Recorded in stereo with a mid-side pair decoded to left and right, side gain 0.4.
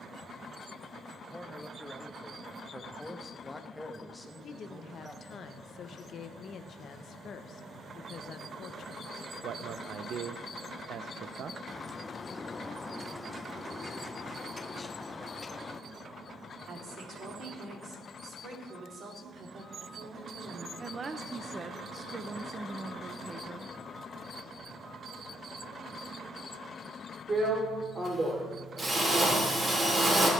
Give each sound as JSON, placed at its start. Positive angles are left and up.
{"t": 1.3, "sound": "a man speaking", "azimuth_deg": -5, "distance_m": 1.4}
{"t": 2.7, "sound": "a man speaking", "azimuth_deg": 15, "distance_m": 1.7}
{"t": 4.4, "sound": "a woman speaking", "azimuth_deg": 65, "distance_m": 0.9}
{"t": 9.4, "sound": "a man speaking", "azimuth_deg": -70, "distance_m": 0.5}
{"t": 11.7, "sound": "a bird", "azimuth_deg": 30, "distance_m": 0.6}
{"t": 16.7, "sound": "a woman speaking", "azimuth_deg": -65, "distance_m": 3.0}
{"t": 20.8, "sound": "a woman speaking", "azimuth_deg": -40, "distance_m": 0.9}
{"t": 27.3, "sound": "a drill", "azimuth_deg": -45, "distance_m": 3.5}